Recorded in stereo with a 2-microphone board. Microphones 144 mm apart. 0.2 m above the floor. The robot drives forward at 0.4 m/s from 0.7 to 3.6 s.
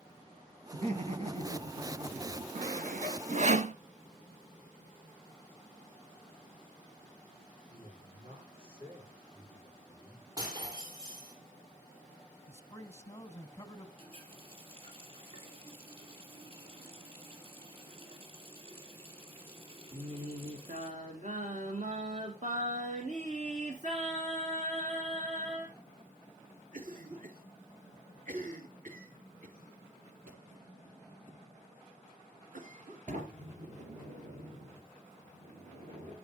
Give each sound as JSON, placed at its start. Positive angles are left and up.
{"t": 0.7, "sound": "laughter", "side_deg": -50, "distance_m": 2.5}
{"t": 2.5, "sound": "sawing", "side_deg": -80, "distance_m": 0.5}
{"t": 7.7, "sound": "a man speaking", "side_deg": -35, "distance_m": 9.0}
{"t": 10.4, "sound": "breaking glass", "side_deg": -25, "distance_m": 4.0}
{"t": 12.5, "sound": "a man speaking", "side_deg": 20, "distance_m": 1.2}
{"t": 14.0, "sound": "a running tap", "side_deg": -40, "distance_m": 2.5}
{"t": 19.9, "sound": "singing", "side_deg": -55, "distance_m": 3.5}
{"t": 26.7, "sound": "a cough", "side_deg": -70, "distance_m": 2.5}
{"t": 33.1, "sound": "a sliding door", "side_deg": -55, "distance_m": 3.0}